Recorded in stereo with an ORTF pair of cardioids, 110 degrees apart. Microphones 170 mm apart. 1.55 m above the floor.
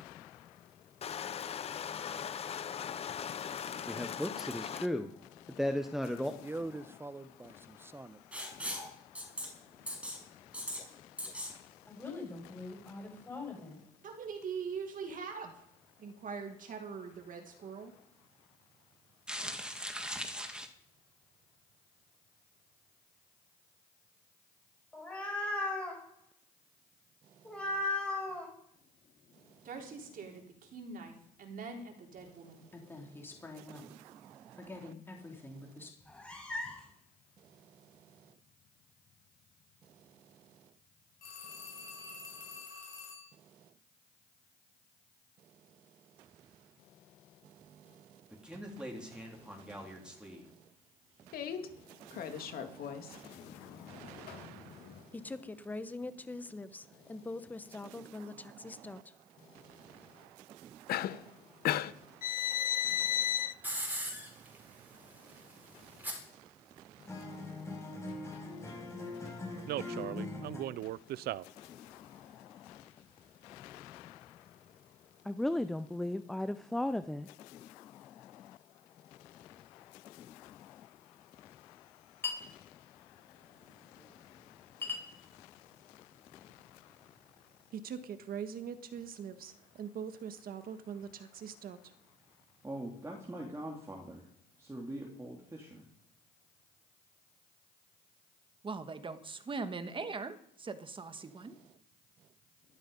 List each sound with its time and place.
1.0 s crushing: 35° left, 0.8 m
3.9 s a man speaking: straight ahead, 1.0 m
6.4 s a man speaking: 15° right, 1.0 m
8.3 s writing: 5° right, 6 m
11.9 s a woman speaking: 15° left, 8 m
14.0 s a woman speaking: 55° right, 2.5 m
19.3 s crumpling: 5° right, 1.9 m
24.9 s a cat meowing: 5° left, 4.5 m
29.6 s a woman speaking: 55° right, 4 m
32.7 s a woman speaking: 10° left, 3.5 m
36.0 s a cat meowing: 5° left, 3.5 m
41.2 s a phone ringing: 60° left, 7 m
48.3 s a man speaking: 5° right, 4 m
51.3 s a woman speaking: 60° left, 2.5 m
53.3 s a buzzer: 70° left, 2.5 m
55.1 s a woman speaking: 10° left, 1.1 m
60.9 s a cough: 65° left, 1.1 m
62.2 s a violin: 55° left, 0.8 m
63.6 s a hiss: 10° right, 4.5 m
67.1 s a guitar: 15° left, 5 m
69.7 s a man speaking: 70° right, 0.5 m
75.2 s a woman speaking: straight ahead, 0.6 m
82.2 s a clink: 15° left, 5 m
87.7 s a woman speaking: 60° right, 1.6 m
92.6 s a man speaking: 15° right, 3 m
98.6 s a woman speaking: 30° right, 1.5 m